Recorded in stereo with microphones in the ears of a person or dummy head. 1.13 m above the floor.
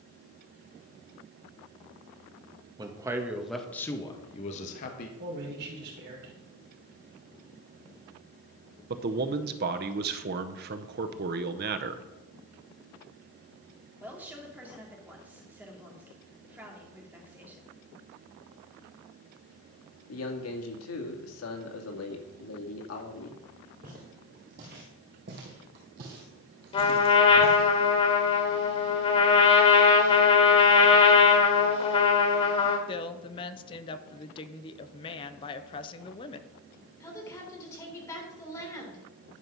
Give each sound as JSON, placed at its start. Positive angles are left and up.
{"t": 2.8, "sound": "a man speaking", "side_deg": -25, "distance_m": 1.5}
{"t": 5.2, "sound": "a man speaking", "side_deg": -60, "distance_m": 3.0}
{"t": 8.9, "sound": "a man speaking", "side_deg": -45, "distance_m": 0.8}
{"t": 14.0, "sound": "a woman speaking", "side_deg": -15, "distance_m": 2.5}
{"t": 20.1, "sound": "a man speaking", "side_deg": 80, "distance_m": 2.0}
{"t": 23.8, "sound": "footsteps", "side_deg": -50, "distance_m": 4.5}
{"t": 26.7, "sound": "a trumpet", "side_deg": 35, "distance_m": 1.3}
{"t": 32.9, "sound": "a woman speaking", "side_deg": 25, "distance_m": 0.8}
{"t": 37.0, "sound": "a woman speaking", "side_deg": 15, "distance_m": 3.5}